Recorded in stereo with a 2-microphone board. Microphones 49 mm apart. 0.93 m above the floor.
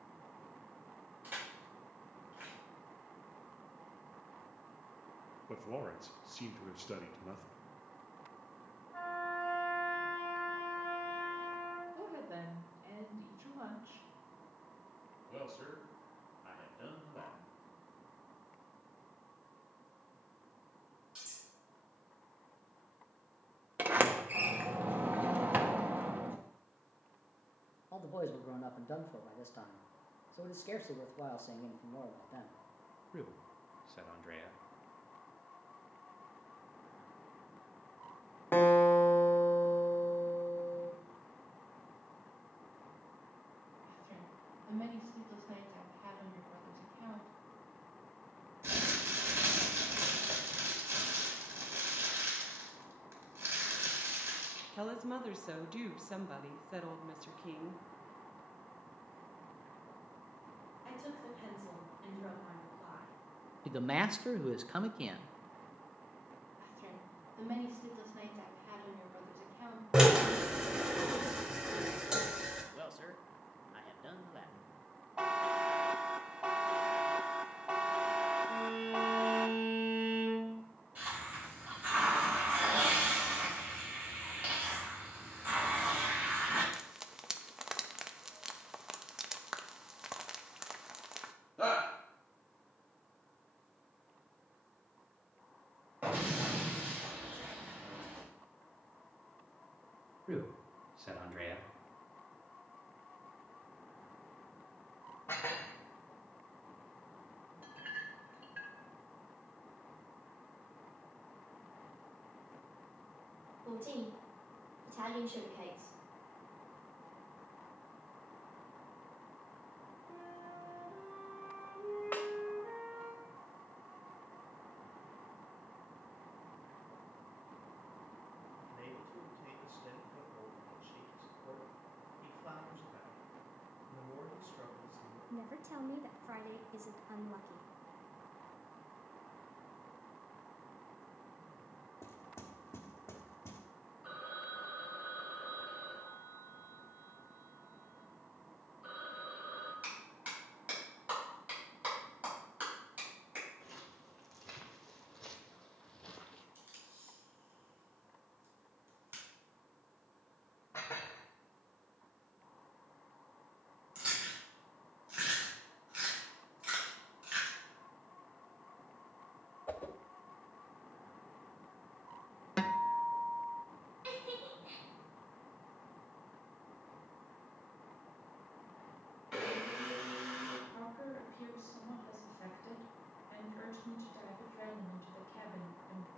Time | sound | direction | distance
1.2 | crushing | 40° right (ahead or behind) | 4 m
5.5 | a man speaking | centre (ahead or behind) | 0.6 m
8.9 | a trumpet | 30° left (ahead or behind) | 1.3 m
11.9 | a woman speaking | 80° right | 2 m
15.3 | a man speaking | 10° right (ahead or behind) | 5.5 m
21.1 | cutlery clinking | 20° right (ahead or behind) | 5 m
23.8 | a sliding door | 40° right (ahead or behind) | 0.8 m
27.9 | a man speaking | 65° left (ahead or behind) | 0.9 m
33.1 | a man speaking | 15° left (ahead or behind) | 0.7 m
38.5 | a guitar | 50° left (ahead or behind) | 1.1 m
43.9 | a woman speaking | 55° right (ahead or behind) | 3 m
48.6 | crumpling | 65° right (ahead or behind) | 2 m
54.7 | a woman speaking | 20° right (ahead or behind) | 0.8 m
60.9 | a woman speaking | 5° left (ahead or behind) | 4 m
63.6 | a man speaking | 15° right (ahead or behind) | 0.5 m
66.6 | a woman speaking | 55° right (ahead or behind) | 2 m
69.9 | a drill | 15° right (ahead or behind) | 1.4 m
72.7 | a man speaking | 15° right (ahead or behind) | 0.9 m
75.2 | a buzzer | 20° right (ahead or behind) | 0.6 m
78.5 | a violin | 20° right (ahead or behind) | 2.5 m
81.0 | a hiss | 35° right (ahead or behind) | 5 m
86.7 | frying | 10° right (ahead or behind) | 0.6 m
91.6 | a shout | 5° left (ahead or behind) | 2 m
96.0 | an explosion | 35° right (ahead or behind) | 5.5 m
100.3 | a man speaking | 15° right (ahead or behind) | 2 m
105.3 | dishes clattering | 60° left (ahead or behind) | 1.6 m
107.6 | a clink | 40° right (ahead or behind) | 1.3 m
113.7 | a woman speaking | 50° right (ahead or behind) | 4.5 m
120.1 | a flute | 25° right (ahead or behind) | 5 m
122.1 | a snare drum | 45° left (ahead or behind) | 1.0 m
128.7 | a man speaking | 50° right (ahead or behind) | 5.5 m
135.3 | a woman speaking | 70° right (ahead or behind) | 0.9 m
142.0 | knocking | 75° left (ahead or behind) | 1.2 m
144.0 | a phone ringing | 25° right (ahead or behind) | 3.5 m
149.8 | a clap | 35° right (ahead or behind) | 5.5 m
153.6 | footsteps | centre (ahead or behind) | 2 m
156.6 | tape being pulled | 55° right (ahead or behind) | 4 m
160.7 | dishes clattering | 70° left (ahead or behind) | 1.6 m
163.9 | chewing | 30° right (ahead or behind) | 4 m
169.7 | a whoosh | 40° left (ahead or behind) | 0.6 m
172.6 | a guitar | 15° left (ahead or behind) | 0.6 m
174.0 | a giggle | 35° right (ahead or behind) | 2.5 m
179.3 | a blender | 15° right (ahead or behind) | 4 m
180.7 | a woman speaking | 75° left (ahead or behind) | 2.5 m